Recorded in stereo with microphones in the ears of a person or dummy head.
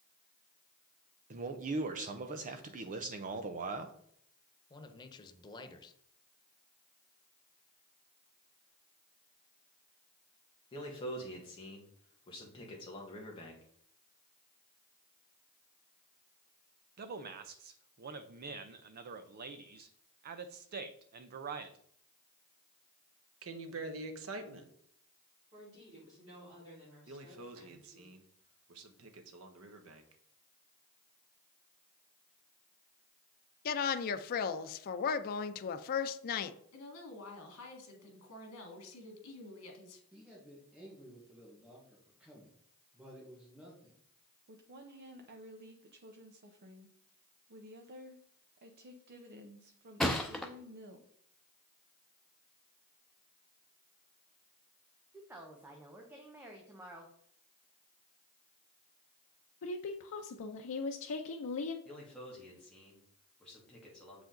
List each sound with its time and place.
1.3 s a man speaking: 40° right (ahead or behind), 0.8 m
4.7 s a man speaking: 25° left (ahead or behind), 0.9 m
10.7 s a man speaking: 25° left (ahead or behind), 1.7 m
17.0 s a man speaking: 50° right (ahead or behind), 0.7 m
23.4 s a woman speaking: 70° right (ahead or behind), 1.2 m
25.5 s a woman speaking: 35° right (ahead or behind), 4.5 m
27.1 s a man speaking: 75° right (ahead or behind), 1.2 m
33.6 s a woman speaking: 50° left (ahead or behind), 0.6 m
36.7 s a woman speaking: 85° left, 2 m
40.1 s a man speaking: 10° right (ahead or behind), 1.6 m
44.5 s a woman speaking: 50° right (ahead or behind), 1.1 m
50.0 s a thud: centre (ahead or behind), 0.7 m
55.1 s a woman speaking: 15° right (ahead or behind), 0.9 m
59.6 s a woman speaking: 70° left (ahead or behind), 0.7 m
61.9 s a man speaking: centre (ahead or behind), 2 m